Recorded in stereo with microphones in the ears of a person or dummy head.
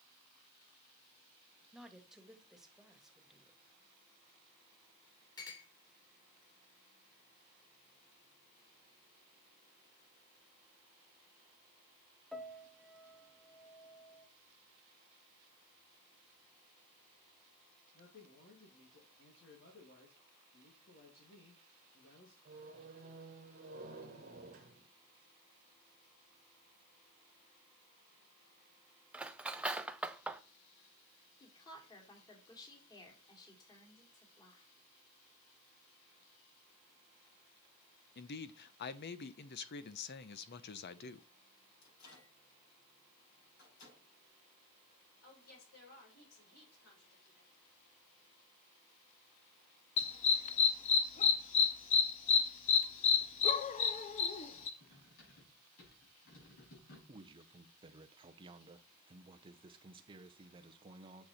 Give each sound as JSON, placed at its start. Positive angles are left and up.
{"t": 1.7, "sound": "a woman speaking", "side_deg": 0, "distance_m": 1.7}
{"t": 5.4, "sound": "a clink", "side_deg": 20, "distance_m": 3.0}
{"t": 12.3, "sound": "a piano", "side_deg": 0, "distance_m": 0.9}
{"t": 17.9, "sound": "a man speaking", "side_deg": 60, "distance_m": 2.0}
{"t": 22.4, "sound": "a squeak", "side_deg": -45, "distance_m": 2.0}
{"t": 29.1, "sound": "cutlery clinking", "side_deg": -10, "distance_m": 0.7}
{"t": 31.4, "sound": "a woman speaking", "side_deg": 25, "distance_m": 3.0}
{"t": 38.1, "sound": "a man speaking", "side_deg": 55, "distance_m": 0.7}
{"t": 41.8, "sound": "a microwave", "side_deg": 75, "distance_m": 8.0}
{"t": 45.2, "sound": "a woman speaking", "side_deg": 80, "distance_m": 5.5}
{"t": 50.0, "sound": "a dog barking", "side_deg": 30, "distance_m": 0.8}
{"t": 54.8, "sound": "cutlery clinking", "side_deg": 80, "distance_m": 6.0}
{"t": 57.1, "sound": "a man speaking", "side_deg": -25, "distance_m": 0.8}